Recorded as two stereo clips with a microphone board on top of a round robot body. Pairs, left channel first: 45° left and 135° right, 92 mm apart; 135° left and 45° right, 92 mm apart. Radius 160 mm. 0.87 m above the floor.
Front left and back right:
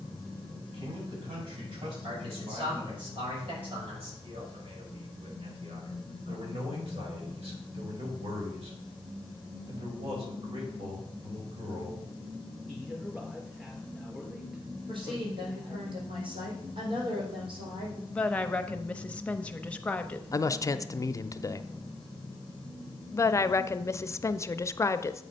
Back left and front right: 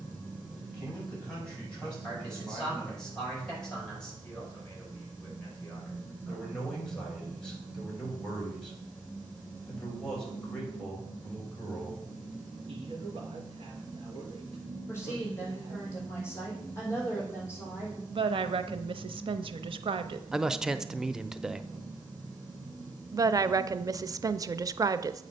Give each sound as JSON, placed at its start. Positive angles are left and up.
{"t": 0.7, "sound": "a man speaking", "azimuth_deg": -145, "distance_m": 5.0}
{"t": 2.0, "sound": "a man speaking", "azimuth_deg": -145, "distance_m": 5.5}
{"t": 4.2, "sound": "a man speaking", "azimuth_deg": -155, "distance_m": 5.0}
{"t": 6.3, "sound": "a man speaking", "azimuth_deg": -145, "distance_m": 4.0}
{"t": 12.7, "sound": "a man speaking", "azimuth_deg": -55, "distance_m": 3.0}
{"t": 14.9, "sound": "a woman speaking", "azimuth_deg": -160, "distance_m": 5.0}
{"t": 18.1, "sound": "a woman speaking", "azimuth_deg": -30, "distance_m": 0.8}
{"t": 20.3, "sound": "a man speaking", "azimuth_deg": 35, "distance_m": 0.7}
{"t": 23.1, "sound": "a woman speaking", "azimuth_deg": -5, "distance_m": 0.6}